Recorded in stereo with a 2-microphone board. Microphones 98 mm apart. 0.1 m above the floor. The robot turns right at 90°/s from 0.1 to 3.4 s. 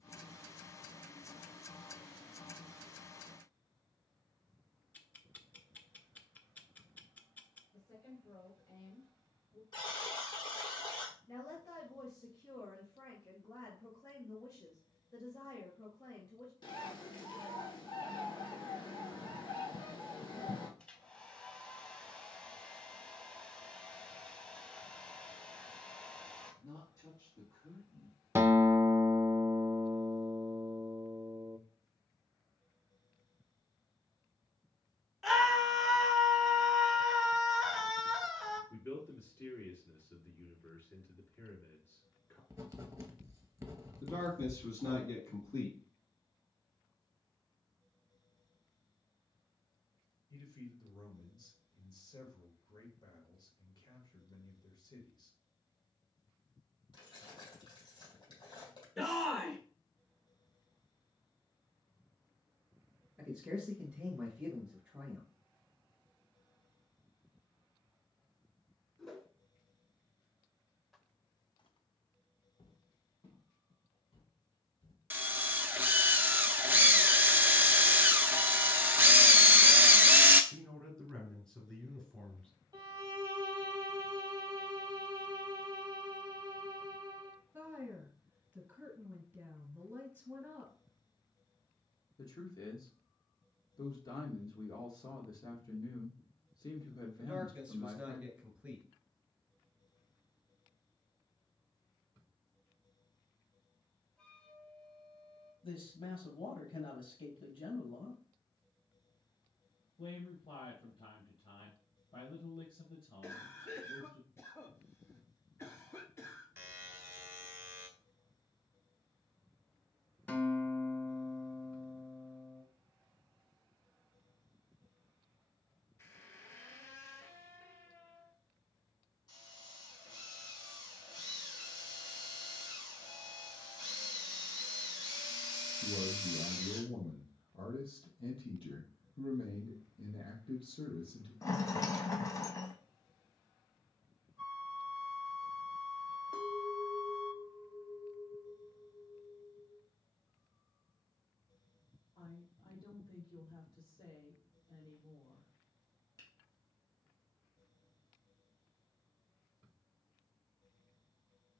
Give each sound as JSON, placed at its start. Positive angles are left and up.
{"t": 4.9, "sound": "ticking", "side_deg": 20, "distance_m": 0.6}
{"t": 7.7, "sound": "a woman speaking", "side_deg": 40, "distance_m": 1.9}
{"t": 9.7, "sound": "a buzzer", "side_deg": 55, "distance_m": 2.5}
{"t": 11.3, "sound": "a woman speaking", "side_deg": 45, "distance_m": 1.7}
{"t": 16.6, "sound": "a bird", "side_deg": 55, "distance_m": 1.1}
{"t": 20.8, "sound": "a hair dryer", "side_deg": 10, "distance_m": 0.8}
{"t": 26.6, "sound": "a woman speaking", "side_deg": 35, "distance_m": 2.5}
{"t": 28.4, "sound": "a guitar", "side_deg": -25, "distance_m": 0.5}
{"t": 35.2, "sound": "a scream", "side_deg": 0, "distance_m": 1.8}
{"t": 38.7, "sound": "a man speaking", "side_deg": 25, "distance_m": 1.9}
{"t": 42.5, "sound": "writing", "side_deg": -30, "distance_m": 1.0}
{"t": 44.0, "sound": "a man speaking", "side_deg": 35, "distance_m": 2.5}
{"t": 50.3, "sound": "a man speaking", "side_deg": 50, "distance_m": 1.8}
{"t": 56.9, "sound": "keys jangling", "side_deg": 55, "distance_m": 3.0}
{"t": 59.0, "sound": "a shout", "side_deg": -5, "distance_m": 1.5}
{"t": 63.2, "sound": "a man speaking", "side_deg": -10, "distance_m": 1.5}
{"t": 69.0, "sound": "a whoosh", "side_deg": 5, "distance_m": 1.4}
{"t": 70.9, "sound": "footsteps", "side_deg": 0, "distance_m": 0.7}
{"t": 75.1, "sound": "a drill", "side_deg": -20, "distance_m": 0.5}
{"t": 80.5, "sound": "a man speaking", "side_deg": 10, "distance_m": 1.8}
{"t": 82.7, "sound": "a violin", "side_deg": -40, "distance_m": 0.9}
{"t": 87.5, "sound": "a woman speaking", "side_deg": -20, "distance_m": 1.5}
{"t": 92.2, "sound": "a man speaking", "side_deg": 45, "distance_m": 1.5}
{"t": 97.2, "sound": "a man speaking", "side_deg": -10, "distance_m": 1.5}
{"t": 104.2, "sound": "a flute", "side_deg": 10, "distance_m": 1.8}
{"t": 105.6, "sound": "a man speaking", "side_deg": 60, "distance_m": 2.5}
{"t": 110.0, "sound": "a man speaking", "side_deg": 65, "distance_m": 2.5}
{"t": 113.2, "sound": "a cough", "side_deg": 25, "distance_m": 1.3}
{"t": 116.6, "sound": "a buzzer", "side_deg": -25, "distance_m": 0.9}
{"t": 120.3, "sound": "a guitar", "side_deg": 20, "distance_m": 0.8}
{"t": 126.0, "sound": "a squeak", "side_deg": 25, "distance_m": 0.8}
{"t": 129.3, "sound": "a drill", "side_deg": 50, "distance_m": 3.0}
{"t": 135.8, "sound": "a man speaking", "side_deg": 65, "distance_m": 3.5}
{"t": 141.4, "sound": "a rattle", "side_deg": 35, "distance_m": 0.9}
{"t": 144.4, "sound": "a flute", "side_deg": 5, "distance_m": 1.0}
{"t": 146.3, "sound": "a clink", "side_deg": 50, "distance_m": 1.0}
{"t": 152.2, "sound": "a woman speaking", "side_deg": 55, "distance_m": 3.5}
{"t": 156.2, "sound": "a finger snap", "side_deg": 40, "distance_m": 2.0}